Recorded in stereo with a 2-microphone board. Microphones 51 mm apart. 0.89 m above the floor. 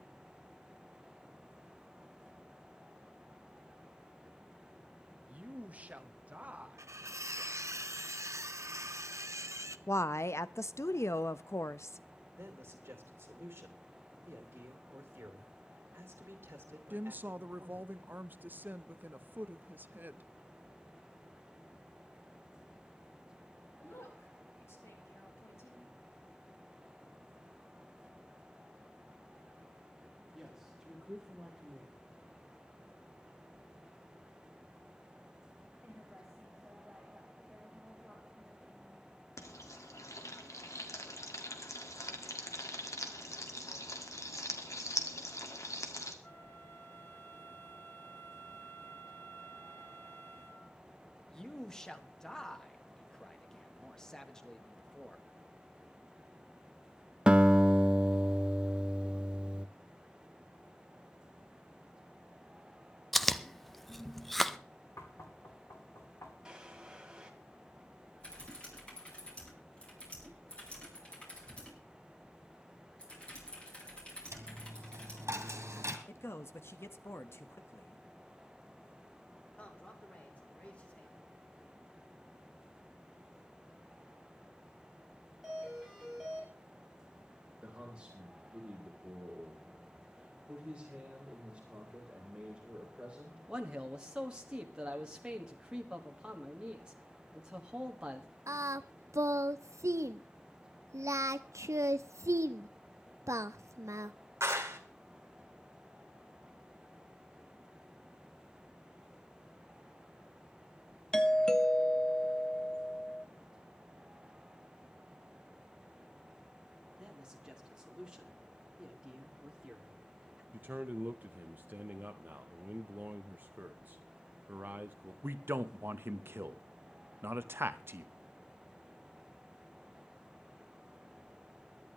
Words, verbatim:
You shall die. Why, at the studio, of course. Then the suggested solution, the idea or theory, has to be tested. Dim saw the revolving arms descend within a foot of his head. Look, it's taken care of, Clinton. Yes, to recruit for my committee. You shall die, he cried again, more savagely than before. It goes, but she gets bored too quickly. Come, drop the reins. Raise your hand. The huntsman pitied the poor old man, put his hand in his pocket, and made her a present. One hill was so steep that I was fain to creep up upon my knees, and to hold by Apocim, Latrocim, Basma. Suggested solution, the idea or theory. He turned and looked at him, standing up now, the wind blowing her skirts. Her eyes glowed. We don't want him killed, not attacked even.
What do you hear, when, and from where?
5.3 s a man speaking: 25° right (ahead or behind), 1.1 m
6.8 s cutlery clinking: 70° right (ahead or behind), 0.6 m
9.9 s a woman speaking: 65° left (ahead or behind), 0.6 m
12.3 s a man speaking: 50° right (ahead or behind), 2.5 m
16.9 s a woman speaking: 35° right (ahead or behind), 0.6 m
23.8 s a woman speaking: 60° left (ahead or behind), 5 m
30.3 s a man speaking: 10° right (ahead or behind), 2.5 m
35.8 s a woman speaking: centre (ahead or behind), 4.5 m
39.4 s frying: 75° left (ahead or behind), 1.7 m
46.2 s a flute: 50° left (ahead or behind), 1.4 m
51.3 s a man speaking: 15° left (ahead or behind), 1.5 m
57.3 s a guitar: 15° right (ahead or behind), 0.6 m
63.1 s chewing: 5° left (ahead or behind), 0.6 m
65.0 s knocking: 75° left (ahead or behind), 2.5 m
66.5 s a drawer: 15° right (ahead or behind), 1.9 m
68.2 s typing on a keyboard: 20° left (ahead or behind), 4.5 m
74.3 s a dropped coin: 65° right (ahead or behind), 2 m
76.1 s a man speaking: 55° left (ahead or behind), 1.1 m
79.6 s a man speaking: 25° left (ahead or behind), 3.5 m
85.4 s a doorbell: 5° right (ahead or behind), 8 m
87.6 s a man speaking: 20° right (ahead or behind), 3 m
93.5 s a man speaking: 15° right (ahead or behind), 1.4 m
98.5 s singing: 70° right (ahead or behind), 0.6 m
104.4 s a clap: 60° right (ahead or behind), 2.5 m
111.1 s a doorbell: 15° left (ahead or behind), 1.0 m
117.0 s a man speaking: 15° right (ahead or behind), 2.5 m
120.5 s a man speaking: 30° right (ahead or behind), 0.7 m
125.2 s a man speaking: 45° right (ahead or behind), 0.9 m